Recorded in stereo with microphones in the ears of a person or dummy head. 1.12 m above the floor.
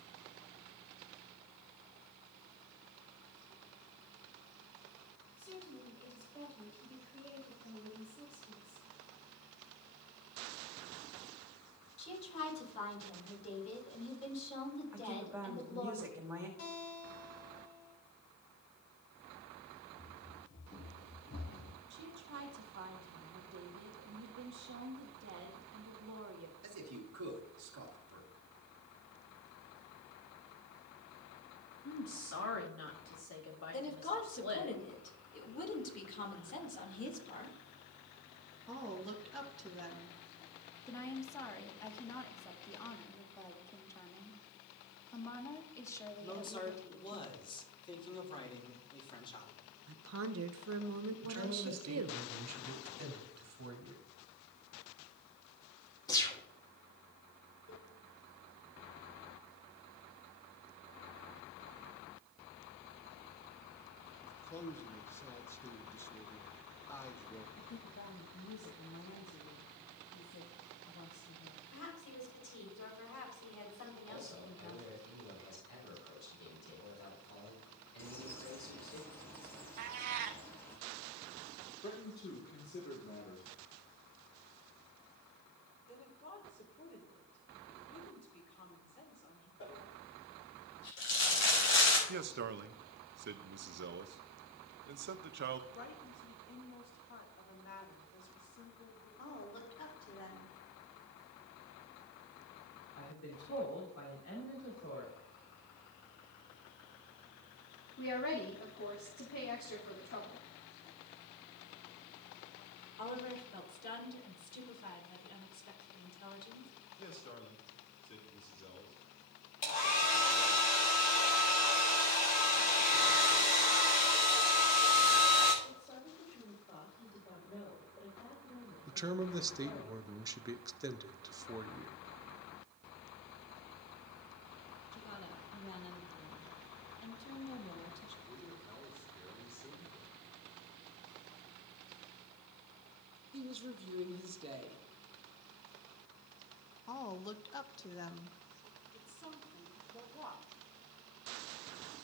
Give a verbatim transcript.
Certainly it is better to be creative for living substance. She had tried to find him, her David, and had been shown the I dead and the Lord. Music in my She had tried to find him, her David, and had been shown the dead and the glory of. As if you could, scoffed Brooke. I'm sorry not to say goodbye then to Missus Flynn. Then if God supported it, it wouldn't be common sense on his part. All looked up to them. Then I am sorry, I cannot accept the honor, replied King Charming. A monarch is surely Mozart was thinking of writing a French opera. I pondered for a moment what I should do. should be extended to four years. Clumsily, sad student disabled, eyes red. I think about music in my answer. He said, perhaps he was fatigued, or perhaps he had something else to think of. Also, anyone has ever approached a game table without falling and meeting friends who say, ah! Breton, too, considered matters. Then if God supported it, it wouldn't be common sense on him. Yes, darling, said Missus Ellis, and sent the child right into the inmost heart of a matter as we simply all looked up to them. I have been told by an eminent authority. We are ready, of course, to pay extra for the trouble. Oliver felt stunned and stupefied by the unexpected intelligence. Yes, darling, said Missus Ellis. The term of the state warden should be extended to four years. Giovanna ran out of the room and turned no more to He was reviewing his day. All looked up to them. It's something, but what?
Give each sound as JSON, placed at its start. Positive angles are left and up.
{"t": 5.4, "sound": "a woman speaking", "side_deg": 15, "distance_m": 5.5}
{"t": 12.0, "sound": "a woman speaking", "side_deg": 35, "distance_m": 5.0}
{"t": 14.9, "sound": "a woman speaking", "side_deg": -10, "distance_m": 1.8}
{"t": 16.6, "sound": "a guitar", "side_deg": 85, "distance_m": 2.5}
{"t": 19.9, "sound": "running footsteps", "side_deg": 25, "distance_m": 2.0}
{"t": 21.9, "sound": "a woman speaking", "side_deg": -60, "distance_m": 1.4}
{"t": 26.6, "sound": "a man speaking", "side_deg": -80, "distance_m": 1.8}
{"t": 31.9, "sound": "a woman speaking", "side_deg": 70, "distance_m": 2.0}
{"t": 33.7, "sound": "a woman speaking", "side_deg": 45, "distance_m": 2.5}
{"t": 38.7, "sound": "a woman speaking", "side_deg": 0, "distance_m": 1.3}
{"t": 40.9, "sound": "a woman speaking", "side_deg": 15, "distance_m": 1.5}
{"t": 46.2, "sound": "a man speaking", "side_deg": 30, "distance_m": 2.5}
{"t": 49.9, "sound": "a woman speaking", "side_deg": -70, "distance_m": 0.7}
{"t": 51.2, "sound": "a man speaking", "side_deg": -70, "distance_m": 2.5}
{"t": 56.1, "sound": "a gunshot", "side_deg": 20, "distance_m": 2.0}
{"t": 57.7, "sound": "a cowbell", "side_deg": 75, "distance_m": 4.5}
{"t": 64.2, "sound": "a man speaking", "side_deg": 15, "distance_m": 1.0}
{"t": 67.5, "sound": "a woman speaking", "side_deg": 65, "distance_m": 1.5}
{"t": 71.7, "sound": "a woman speaking", "side_deg": 80, "distance_m": 4.5}
{"t": 74.1, "sound": "a man speaking", "side_deg": 60, "distance_m": 5.0}
{"t": 78.0, "sound": "a bird", "side_deg": 10, "distance_m": 2.0}
{"t": 79.8, "sound": "a cat meowing", "side_deg": -40, "distance_m": 0.5}
{"t": 81.8, "sound": "a man speaking", "side_deg": 50, "distance_m": 1.8}
{"t": 85.9, "sound": "a woman speaking", "side_deg": 40, "distance_m": 3.0}
{"t": 89.6, "sound": "crumpling", "side_deg": 70, "distance_m": 3.5}
{"t": 92.1, "sound": "a man speaking", "side_deg": -50, "distance_m": 0.5}
{"t": 95.7, "sound": "a woman speaking", "side_deg": 55, "distance_m": 2.5}
{"t": 99.2, "sound": "a woman speaking", "side_deg": 35, "distance_m": 3.0}
{"t": 103.0, "sound": "a man speaking", "side_deg": 85, "distance_m": 3.5}
{"t": 108.0, "sound": "a woman speaking", "side_deg": 65, "distance_m": 2.5}
{"t": 113.0, "sound": "a woman speaking", "side_deg": 55, "distance_m": 4.0}
{"t": 117.0, "sound": "a man speaking", "side_deg": 35, "distance_m": 2.5}
{"t": 119.6, "sound": "a hair dryer", "side_deg": 40, "distance_m": 1.7}
{"t": 125.6, "sound": "a woman speaking", "side_deg": 35, "distance_m": 5.5}
{"t": 128.9, "sound": "a man speaking", "side_deg": -20, "distance_m": 0.5}
{"t": 134.9, "sound": "a woman speaking", "side_deg": 35, "distance_m": 1.1}
{"t": 138.3, "sound": "a man speaking", "side_deg": 15, "distance_m": 3.0}
{"t": 143.3, "sound": "a woman speaking", "side_deg": -30, "distance_m": 1.4}
{"t": 146.9, "sound": "a woman speaking", "side_deg": 25, "distance_m": 0.7}
{"t": 148.9, "sound": "a woman speaking", "side_deg": 15, "distance_m": 2.5}